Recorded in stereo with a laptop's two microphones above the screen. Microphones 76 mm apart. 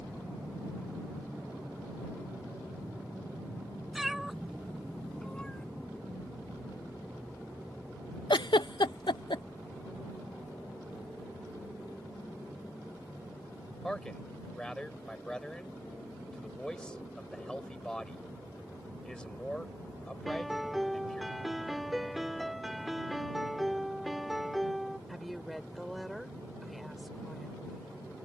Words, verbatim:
Hearken, rather, my brethren, to the voice of the healthy body. It is more upright and pure. Have you read the letter? I asked quietly.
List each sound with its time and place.
3.9 s a cat meowing: 5° right (ahead or behind); by 5.7 s 10° left (ahead or behind)
8.3 s a giggle: 75° left (ahead or behind)
13.8 s a man speaking: 10° left (ahead or behind)
20.3 s a piano: 5° right (ahead or behind)
25.1 s a woman speaking: centre (ahead or behind)